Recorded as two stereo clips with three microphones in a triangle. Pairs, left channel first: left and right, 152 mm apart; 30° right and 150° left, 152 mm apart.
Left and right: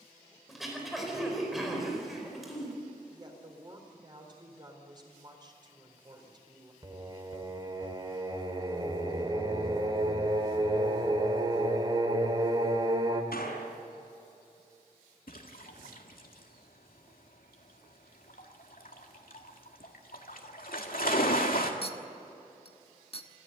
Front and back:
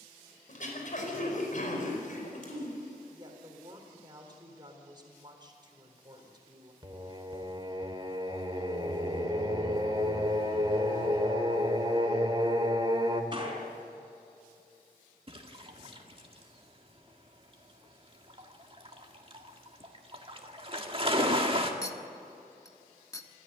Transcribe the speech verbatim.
Yet the work now to be done was much too important to be left.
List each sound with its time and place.
0.5 s throat clearing: straight ahead, 4.5 m
3.1 s a woman speaking: 150° right, 4 m
6.8 s singing: 150° right, 2.0 m
13.3 s a gunshot: 90° left, 5 m
15.3 s a splash: 100° left, 1.9 m
21.8 s a clink: 40° left, 1.2 m